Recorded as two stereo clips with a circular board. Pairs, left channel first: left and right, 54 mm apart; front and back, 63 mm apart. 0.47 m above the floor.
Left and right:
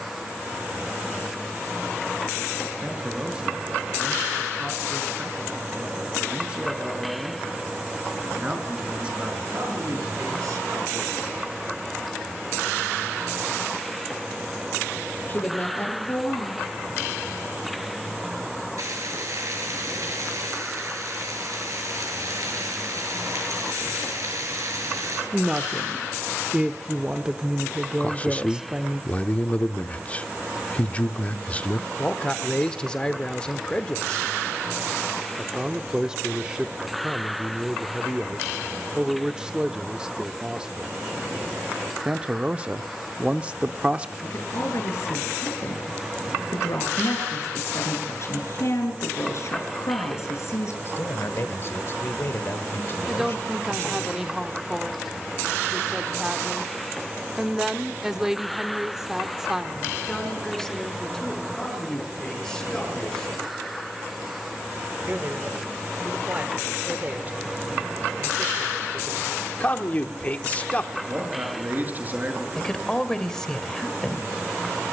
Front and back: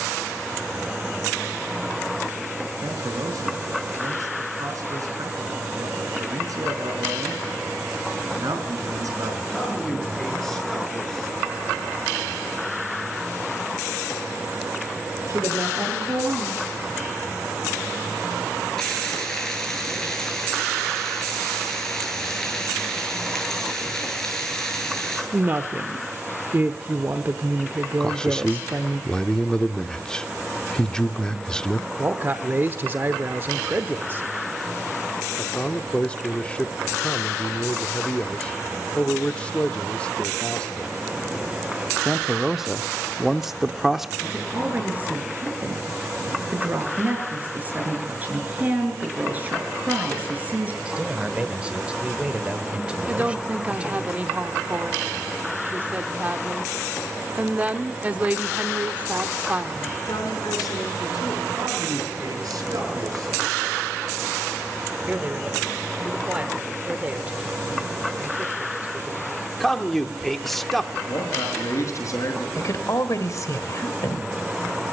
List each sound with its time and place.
2.8 s a man speaking: 160° right, 5 m
9.5 s a man speaking: 80° right, 7.5 m
15.3 s a woman speaking: 145° left, 10 m
18.8 s frying: 80° right, 8.5 m
25.3 s a woman speaking: 150° right, 0.9 m
28.0 s a man speaking: 65° left, 0.8 m
32.0 s a man speaking: 150° left, 0.9 m
35.4 s a man speaking: 40° right, 0.8 m
42.0 s a man speaking: 105° right, 0.7 m
44.2 s a woman speaking: 115° left, 6 m
50.9 s a man speaking: 115° left, 1.5 m
53.1 s a woman speaking: 160° right, 1.1 m
60.0 s a woman speaking: 10° left, 4.5 m
61.5 s a man speaking: 165° left, 8 m
65.1 s a man speaking: 125° right, 1.8 m
69.6 s a man speaking: 85° left, 1.3 m
71.1 s a man speaking: 35° right, 6 m
72.6 s a woman speaking: 10° left, 2.5 m